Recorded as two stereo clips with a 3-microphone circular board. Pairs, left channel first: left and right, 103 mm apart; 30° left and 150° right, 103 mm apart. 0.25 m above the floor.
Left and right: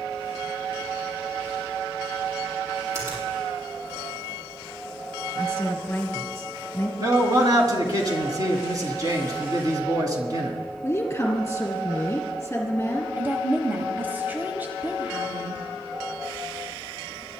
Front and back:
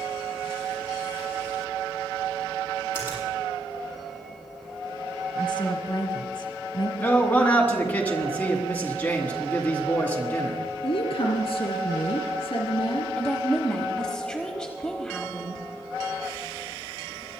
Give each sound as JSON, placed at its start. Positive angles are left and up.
{"t": 2.9, "sound": "a finger snap", "azimuth_deg": -30, "distance_m": 7.5}
{"t": 5.3, "sound": "a woman speaking", "azimuth_deg": 25, "distance_m": 2.0}
{"t": 7.0, "sound": "a man speaking", "azimuth_deg": -45, "distance_m": 2.5}
{"t": 10.8, "sound": "a woman speaking", "azimuth_deg": 25, "distance_m": 2.5}
{"t": 13.2, "sound": "a woman speaking", "azimuth_deg": -45, "distance_m": 1.3}